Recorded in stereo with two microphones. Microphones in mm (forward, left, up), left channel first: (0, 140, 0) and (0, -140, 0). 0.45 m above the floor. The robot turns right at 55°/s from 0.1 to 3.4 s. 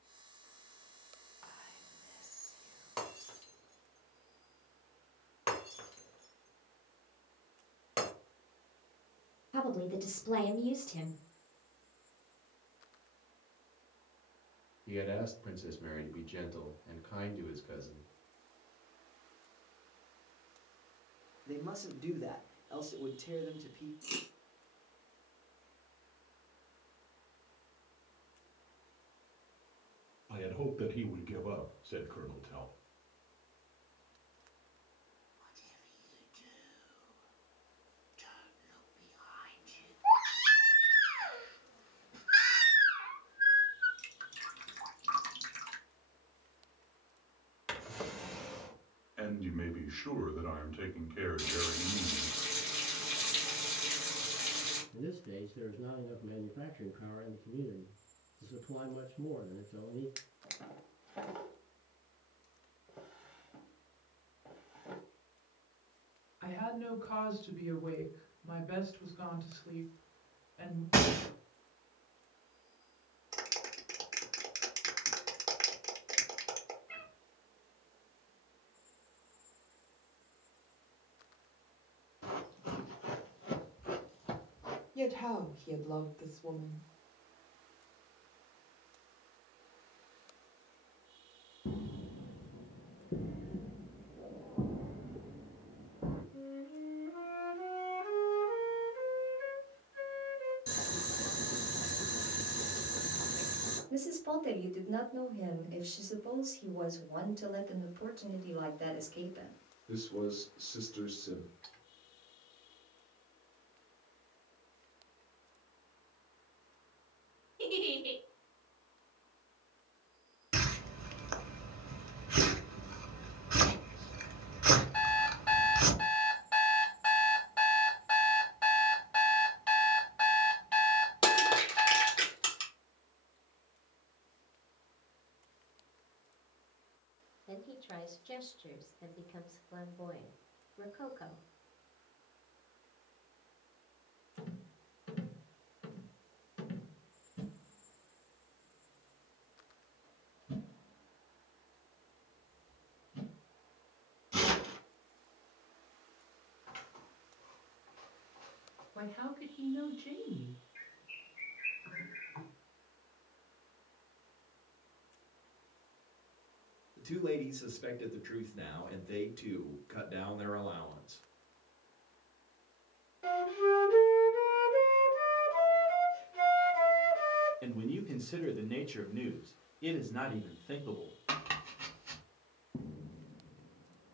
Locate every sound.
1.4 s whispering: 170° right, 1.5 m; by 3.0 s 85° right, 1.5 m
3.0 s breaking glass: centre (ahead or behind), 1.0 m; by 8.1 s 25° left (ahead or behind), 1.0 m
9.5 s a woman speaking: 30° left (ahead or behind), 0.8 m
14.9 s a man speaking: 20° left (ahead or behind), 1.3 m
21.5 s a man speaking: 10° right (ahead or behind), 0.7 m
24.0 s a crack: 40° right (ahead or behind), 1.0 m
30.3 s a man speaking: 20° right (ahead or behind), 0.8 m
35.4 s whispering: 5° left (ahead or behind), 1.3 m
40.0 s a baby crying: 10° right (ahead or behind), 1.9 m
44.0 s dripping: 30° right (ahead or behind), 0.7 m
47.7 s a drawer: centre (ahead or behind), 0.6 m
49.2 s a man speaking: 5° right (ahead or behind), 1.7 m
51.4 s a running tap: 5° right (ahead or behind), 2 m
54.9 s a man speaking: 55° right (ahead or behind), 2 m
60.2 s a drawer: 5° right (ahead or behind), 0.6 m
66.4 s a woman speaking: 40° right (ahead or behind), 2.0 m
70.9 s a gunshot: 10° left (ahead or behind), 1.1 m
73.3 s a clap: 10° right (ahead or behind), 0.7 m
76.9 s a cat meowing: 5° left (ahead or behind), 1.0 m
82.2 s running footsteps: 60° left (ahead or behind), 0.9 m; by 84.8 s 10° left (ahead or behind), 1.1 m
85.0 s a woman speaking: 15° left (ahead or behind), 1.3 m
91.7 s footsteps: 60° left (ahead or behind), 1.0 m; by 96.2 s 20° right (ahead or behind), 1.8 m
96.3 s a flute: 55° left (ahead or behind), 1.3 m
100.7 s boiling: 25° left (ahead or behind), 1.2 m
103.9 s a woman speaking: 30° right (ahead or behind), 1.7 m
109.9 s a man speaking: 20° right (ahead or behind), 1.2 m
111.6 s a splash: 5° left (ahead or behind), 1.4 m
117.6 s a giggle: 35° right (ahead or behind), 1.9 m
120.5 s a whoosh: 75° right (ahead or behind), 0.5 m
124.9 s an alarm clock: 5° left (ahead or behind), 0.7 m
131.2 s crushing: 20° left (ahead or behind), 1.1 m
137.5 s a woman speaking: 15° left (ahead or behind), 0.8 m
144.4 s a rattle: 55° left (ahead or behind), 0.6 m
147.4 s a whoosh: 55° right (ahead or behind), 1.6 m
154.3 s tearing paper: 20° right (ahead or behind), 0.7 m
156.7 s scissors: 30° right (ahead or behind), 1.7 m
158.9 s a woman speaking: 40° left (ahead or behind), 1.5 m
160.8 s a bird: 75° left (ahead or behind), 0.6 m
167.0 s a man speaking: 45° left (ahead or behind), 1.0 m
173.2 s a flute: 5° right (ahead or behind), 1.8 m
177.6 s a man speaking: 5° left (ahead or behind), 0.7 m
181.3 s chopping: 10° right (ahead or behind), 0.8 m
182.7 s footsteps: 15° left (ahead or behind), 0.5 m; by 184.1 s 65° left (ahead or behind), 0.8 m